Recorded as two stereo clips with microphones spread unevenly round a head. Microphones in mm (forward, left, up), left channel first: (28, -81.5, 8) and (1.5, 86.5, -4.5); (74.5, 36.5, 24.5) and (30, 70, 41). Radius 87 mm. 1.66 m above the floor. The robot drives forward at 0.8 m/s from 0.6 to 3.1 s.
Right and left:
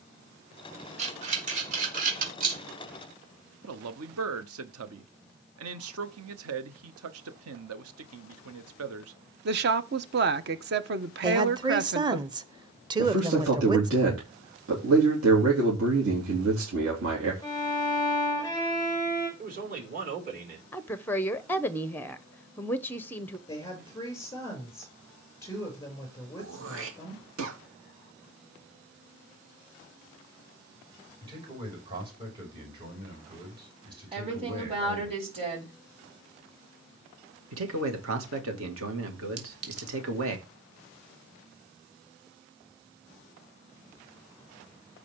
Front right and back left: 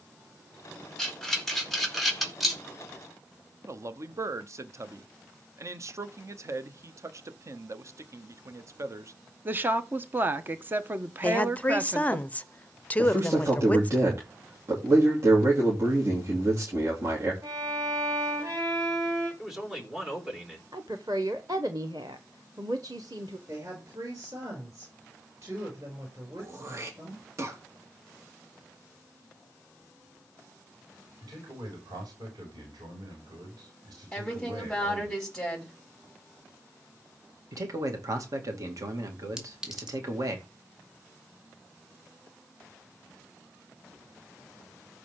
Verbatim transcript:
"What a lovely bird," said Tubby, and in stroking its head he touched a pin that was sticking between its feathers. The shop was black, except for the paler They had three sons. Two At of first them I thought they were dead, but later their regular breathing convinced me of my hair. There was only one opening in. I prefer your ebony hair, from which you seem to... They had three sons. Two of them with their wits about them. Take away the prospect of the enjoyment of goods is to Everything take away about all... it is dead. To take away the prospect of the enjoyment of goods is to take away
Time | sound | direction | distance
1.0 | breathing | 45° left | 4.5 m
3.6 | a man speaking | 105° left | 1.0 m
9.4 | a woman speaking | 115° left | 0.8 m
11.2 | a woman speaking | 30° left | 0.9 m
13.0 | a man speaking | 115° left | 3 m
17.4 | a violin | 150° right | 7.5 m
19.4 | a man speaking | 60° left | 5 m
20.7 | a woman speaking | 160° right | 0.8 m
23.5 | a woman speaking | 155° right | 6.5 m
26.4 | throat clearing | 115° left | 2.0 m
31.2 | a man speaking | 165° left | 6 m
34.1 | a woman speaking | 45° left | 5 m
37.5 | a man speaking | 120° left | 2.5 m
39.4 | a clink | 70° left | 2.5 m